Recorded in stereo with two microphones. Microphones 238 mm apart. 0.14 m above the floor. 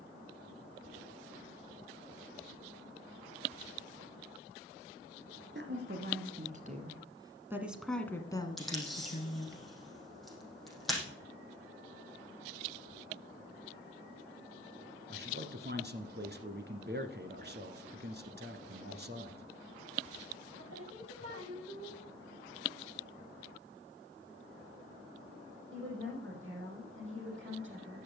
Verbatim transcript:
That was the right thing to do, but his pride rebelled against the training. I should like to find some place where we can barricade ourselves against attack from all sides. He would remember Carol, and he would come to her.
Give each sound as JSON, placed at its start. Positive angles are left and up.
{"t": 5.5, "sound": "a woman speaking", "side_deg": -50, "distance_m": 2.0}
{"t": 8.6, "sound": "tape being pulled", "side_deg": 0, "distance_m": 4.5}
{"t": 15.1, "sound": "a man speaking", "side_deg": -45, "distance_m": 1.4}
{"t": 20.6, "sound": "singing", "side_deg": -90, "distance_m": 6.5}
{"t": 25.7, "sound": "a woman speaking", "side_deg": -55, "distance_m": 6.0}